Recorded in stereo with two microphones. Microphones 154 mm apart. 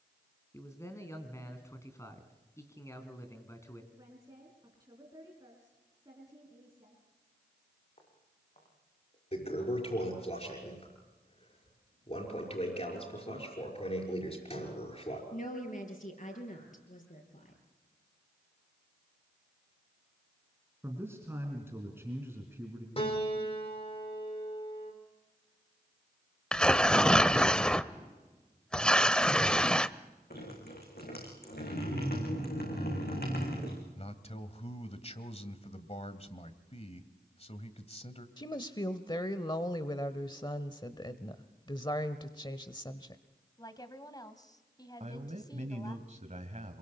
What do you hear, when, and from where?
0.5 s a man speaking: 20° left (ahead or behind), 3 m
3.9 s a woman speaking: 25° right (ahead or behind), 4 m
8.0 s footsteps: 45° left (ahead or behind), 8.5 m; by 9.2 s 50° left (ahead or behind), 8 m
9.3 s a toilet flushing: 40° left (ahead or behind), 5.5 m
15.3 s a woman speaking: 55° left (ahead or behind), 6 m
20.8 s a man speaking: 15° right (ahead or behind), 3 m
23.0 s a piano: 40° left (ahead or behind), 5 m
26.5 s tearing paper: 5° left (ahead or behind), 0.5 m
30.3 s dripping: 85° left, 7.5 m
34.0 s a man speaking: 40° left (ahead or behind), 1.7 m
38.4 s a woman speaking: 30° left (ahead or behind), 0.9 m
43.6 s a woman speaking: 25° left (ahead or behind), 1.7 m
45.0 s a man speaking: 50° right (ahead or behind), 1.8 m